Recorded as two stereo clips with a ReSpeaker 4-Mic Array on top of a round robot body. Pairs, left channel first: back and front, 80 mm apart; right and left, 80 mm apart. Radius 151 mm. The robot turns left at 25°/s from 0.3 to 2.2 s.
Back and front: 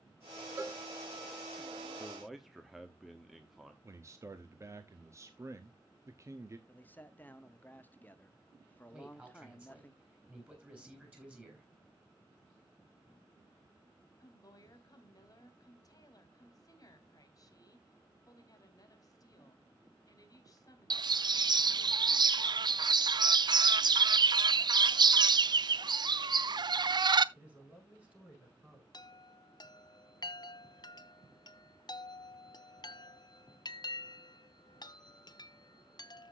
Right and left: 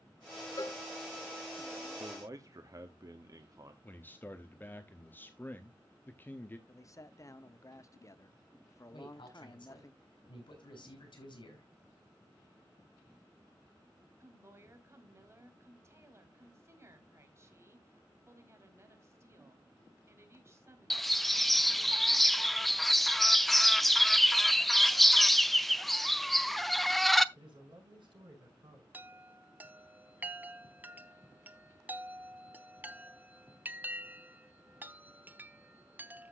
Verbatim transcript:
So Leicester had been in conflict. When he started back in the spring, the king gave... They sat down on the grass together for a Wait, long I'll time. Nothing. Can you put the receiver to his ear? Come lawyer, come miller, come tailor, come singer, cried she, holding out a net of steel, and at each summons... It is a lovely story that follows.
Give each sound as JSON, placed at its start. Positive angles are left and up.
{"t": 0.6, "sound": "a cowbell", "azimuth_deg": -45, "distance_m": 2.0}
{"t": 1.9, "sound": "a man speaking", "azimuth_deg": 95, "distance_m": 1.2}
{"t": 3.8, "sound": "a man speaking", "azimuth_deg": -35, "distance_m": 1.2}
{"t": 6.7, "sound": "a man speaking", "azimuth_deg": -120, "distance_m": 1.2}
{"t": 8.9, "sound": "a man speaking", "azimuth_deg": -70, "distance_m": 6.5}
{"t": 14.2, "sound": "a woman speaking", "azimuth_deg": 140, "distance_m": 3.0}
{"t": 20.9, "sound": "a bird", "azimuth_deg": 0, "distance_m": 0.6}
{"t": 27.4, "sound": "a man speaking", "azimuth_deg": 75, "distance_m": 6.0}
{"t": 28.9, "sound": "a chime", "azimuth_deg": 155, "distance_m": 0.9}